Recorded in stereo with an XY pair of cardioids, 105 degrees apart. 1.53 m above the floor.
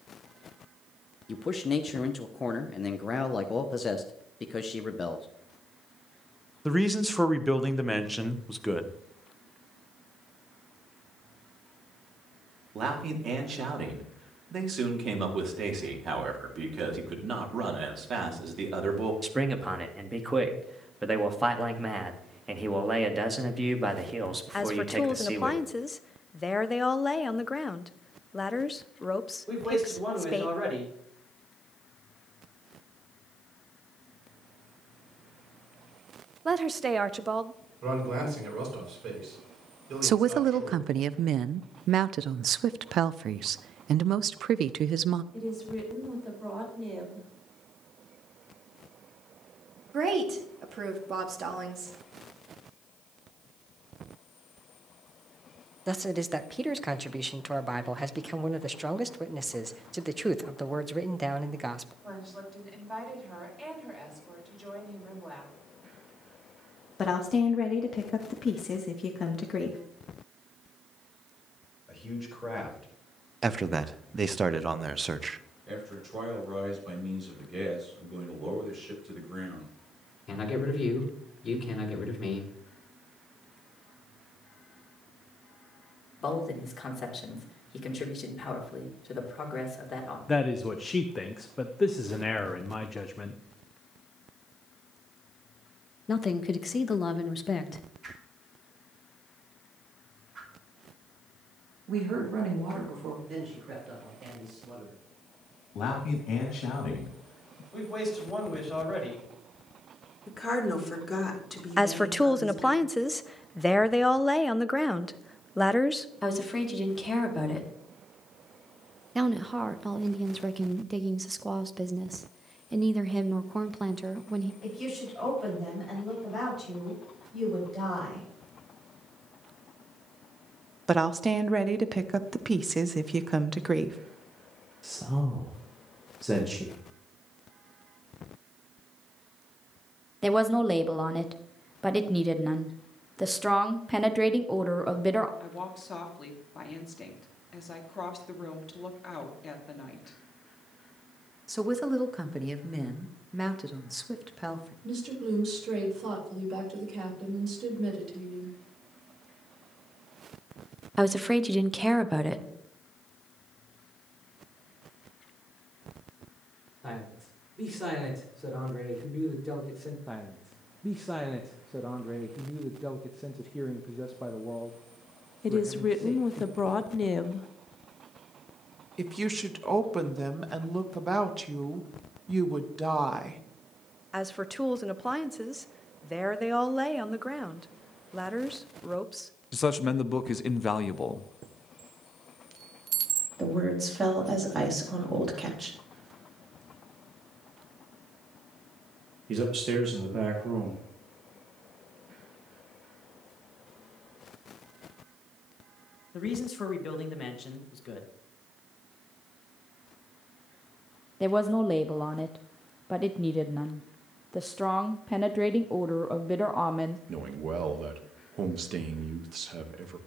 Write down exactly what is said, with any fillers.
You push nature into a corner and then growl like all possessed because she rebelled. The reasons for rebuilding the mansion was good. Laughing and shouting. They soon came up with Stacy, however, because he could not run as fast as the other bull. Spring upon it and be quick, for they will fight like mad, and he will lay a dozen of you by the heels before you take the sea. As for tools and appliances, there they all lay on the ground. Ladders, ropes, We've wasted one wish already. Let her stay, Archibald. Run glancing at Rostov's face. So with a little company of men, mounted on swift palfreys, and most privy to his mind. It is written with a broad nib. Great, approved Bob Stallings. Thus it is that Peter's contribution to our Bible has become one of the strongest witnesses to the truth of the words written down in the Gospel. Blanche Lipton invited her and her escort to join him in Rimlau. But I'll stand ready to pick up the pieces if you come to grief. A huge craft. After that, they started on their search. After a trial rise by means of the gas, I'm going to lower the ship to the ground. Cannot get rid of you. You cannot get rid of me. Bold in his conceptions, he contributed powerfully to the progress of that art. That is what she thinks, but this is an error in my judgment. Nothing could exceed the love and respect. We heard running water before. Then she crept up on Andy's slugger. Laughing and shouting. We've wasted one wish already. The cardinal forgot to be... As for tools and appliances, there they all lay on the ground. Ladders. I was afraid you didn't care about it. Down at heart, all Indians reckon digging's a squaw's business, and neither him nor Corn Planter, when he... If you should open them and look about you, you would die. But I'll stand ready to pick up the pieces if you come to grief. So, said she. There was no label on it, but it needed none. The strong, penetrating odor of bitter... I walked softly by instinct as I crossed the room to look out at the night. So with a little company of men, mounted on swift palfreys... Mister Bloom strayed thoughtfully back to the captain and stood meditating. I was afraid you didn't care about it. Silence. Be silent, said Andre, who knew the delicate sense of silence. Be silent, said Andre, who knew the delicate sense of hearing possessed by the world. It is written with a broad nib. If you should open them and look about you, you would die. As for tools and appliances, there they all lay on the ground. Ladders, ropes. To such men the book is invaluable. The words fell as ice on old Ketch. He's upstairs in the back room. The reasons for rebuilding the mansion was good. There was no label on it, but it needed none. The strong, penetrating odor of bitter almond, knowing well that homestaying youths have ever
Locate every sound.
1.3 s a man speaking: 35° left, 1.0 m
6.7 s a man speaking: straight ahead, 1.3 m
12.8 s a man speaking: 50° right, 3 m
19.2 s a man speaking: 15° right, 2 m
24.5 s a woman speaking: 25° left, 0.8 m
29.5 s a man speaking: 5° right, 7.5 m
36.5 s a woman speaking: 35° right, 0.9 m
37.8 s a man speaking: 55° right, 8 m
40.0 s a woman speaking: 65° right, 0.5 m
45.3 s a woman speaking: 15° right, 6 m
49.9 s a woman speaking: 50° right, 2.5 m
55.9 s a man speaking: 15° right, 1.0 m
62.0 s a woman speaking: 5° right, 6 m
67.0 s a woman speaking: 45° left, 1.5 m
71.9 s a man speaking: 10° left, 5.5 m
73.4 s a man speaking: 30° right, 0.8 m
75.7 s a man speaking: 20° right, 8 m
80.3 s a man speaking: 40° left, 6 m
86.2 s a man speaking: 45° left, 3.5 m
90.3 s a man speaking: 25° left, 0.9 m
96.1 s a woman speaking: 40° left, 1.3 m
98.0 s a whoosh: 35° right, 4 m
101.9 s a woman speaking: 65° right, 3 m
103.3 s a man speaking: 40° right, 5.5 m
105.8 s a man speaking: 70° left, 3 m
107.7 s a man speaking: 5° left, 6.5 m
110.3 s a woman speaking: 20° left, 4 m
111.8 s a woman speaking: 10° left, 0.8 m
116.2 s a woman speaking: 15° left, 3.5 m
119.2 s a woman speaking: 15° right, 1.0 m
124.6 s a woman speaking: straight ahead, 7 m
130.9 s a woman speaking: 25° right, 1.0 m
134.8 s a man speaking: 10° right, 1.7 m
140.2 s a woman speaking: 5° right, 1.0 m
145.4 s a woman speaking: 40° left, 3 m
151.5 s a woman speaking: 5° right, 1.7 m
154.8 s a woman speaking: 50° right, 5.5 m
161.0 s a woman speaking: 5° right, 1.0 m
166.8 s a man speaking: straight ahead, 6.5 m
170.1 s a man speaking: straight ahead, 1.2 m
175.4 s a woman speaking: 35° left, 0.8 m
179.0 s a woman speaking: 20° right, 1.5 m
184.1 s a woman speaking: straight ahead, 0.9 m
189.5 s a man speaking: 35° left, 0.7 m
191.4 s a chime: 65° right, 0.8 m
193.4 s a woman speaking: 30° right, 4 m
199.3 s a man speaking: 50° right, 2.5 m
206.1 s a man speaking: 55° left, 2.5 m
211.2 s a woman speaking: 5° left, 0.7 m
217.1 s a man speaking: 55° right, 1.7 m